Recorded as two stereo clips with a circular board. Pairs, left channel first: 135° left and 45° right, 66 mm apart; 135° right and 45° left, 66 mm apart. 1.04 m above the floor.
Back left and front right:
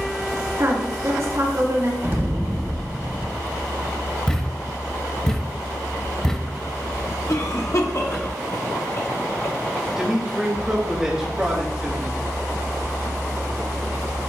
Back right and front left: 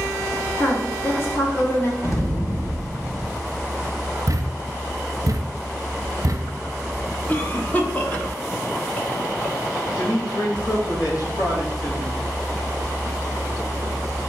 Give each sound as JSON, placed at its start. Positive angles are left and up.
{"t": 0.6, "sound": "a woman speaking", "azimuth_deg": -85, "distance_m": 1.6}
{"t": 2.0, "sound": "an explosion", "azimuth_deg": -100, "distance_m": 1.1}
{"t": 4.3, "sound": "a thud", "azimuth_deg": 55, "distance_m": 0.5}
{"t": 7.3, "sound": "a cough", "azimuth_deg": 165, "distance_m": 1.1}
{"t": 10.0, "sound": "a man speaking", "azimuth_deg": -130, "distance_m": 2.0}